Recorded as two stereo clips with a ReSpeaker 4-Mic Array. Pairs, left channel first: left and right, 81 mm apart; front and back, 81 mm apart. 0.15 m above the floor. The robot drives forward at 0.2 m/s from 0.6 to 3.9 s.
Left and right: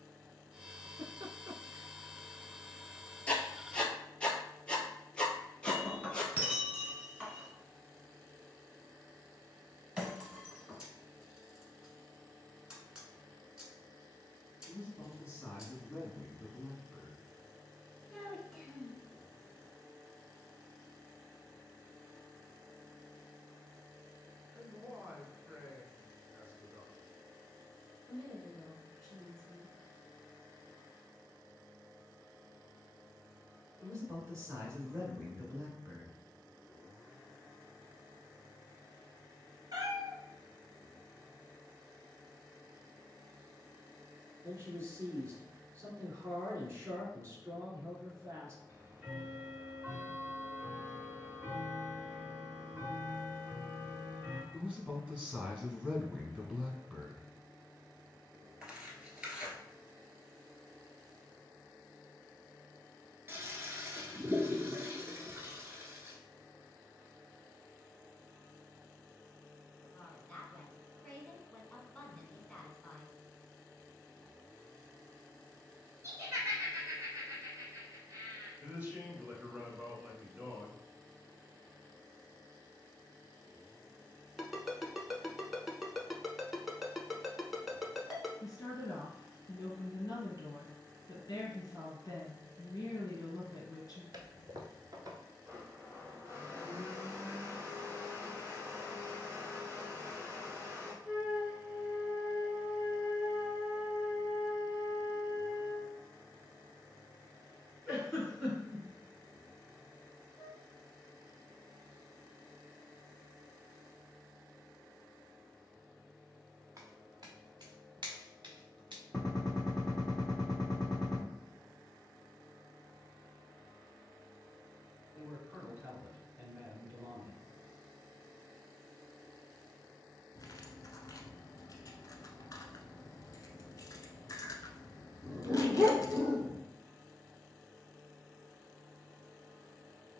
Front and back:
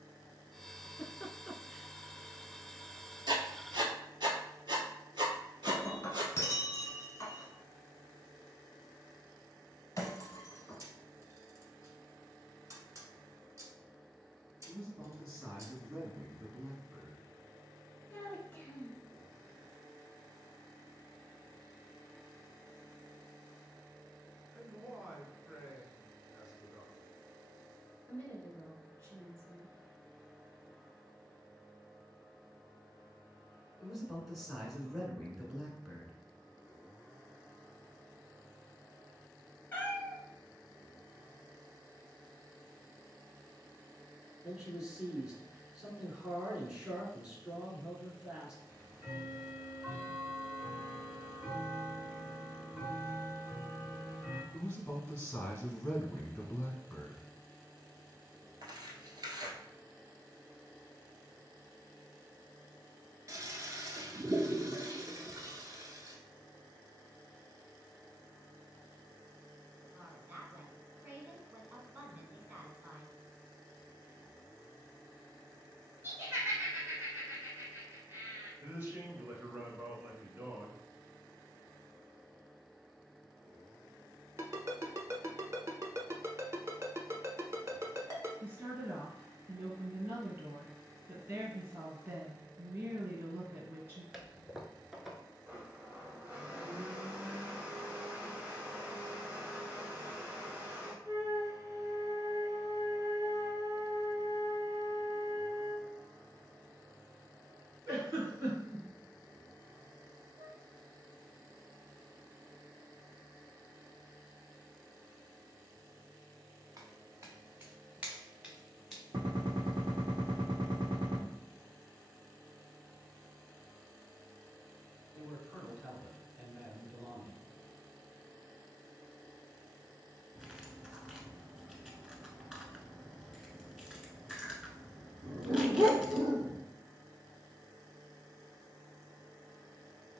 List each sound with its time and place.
0.8 s a giggle: 65° right, 0.5 m; by 1.9 s 95° right, 0.5 m
3.3 s writing: 160° left, 0.6 m; by 6.3 s 165° left, 0.8 m
5.7 s breaking glass: 25° right, 0.8 m
10.8 s a camera shutter: 165° right, 1.3 m
14.7 s a man speaking: 135° left, 1.8 m
18.1 s a child speaking: 5° right, 1.0 m
24.5 s a man speaking: 110° right, 1.2 m
28.1 s a woman speaking: 170° left, 1.7 m
33.8 s a man speaking: 90° right, 1.4 m
39.7 s a cat meowing: 60° right, 0.8 m
44.4 s a man speaking: 105° right, 1.5 m
48.7 s ticking: 120° right, 1.5 m
54.5 s a man speaking: 35° right, 1.1 m
58.6 s tearing paper: 170° right, 1.2 m
63.3 s a toilet flushing: 145° right, 0.8 m
69.8 s a woman speaking: 155° left, 1.1 m
76.0 s laughter: 130° right, 1.7 m
78.6 s a man speaking: 140° right, 1.2 m
84.4 s a ringtone: straight behind, 0.7 m
88.4 s a woman speaking: 125° left, 2 m
94.1 s a toilet flushing: 95° right, 0.7 m
95.5 s a blender: 120° right, 2.0 m
101.0 s a flute: 155° right, 1.1 m
107.9 s a giggle: straight behind, 1.9 m
110.4 s a flute: 140° left, 1.7 m
116.8 s footsteps: 135° right, 1.1 m; by 119.0 s 90° right, 1.8 m
119.1 s a gunshot: 175° left, 1.3 m
125.1 s a man speaking: 115° right, 1.5 m
130.3 s cutlery clinking: 105° left, 0.9 m
135.2 s a dog barking: 160° right, 1.3 m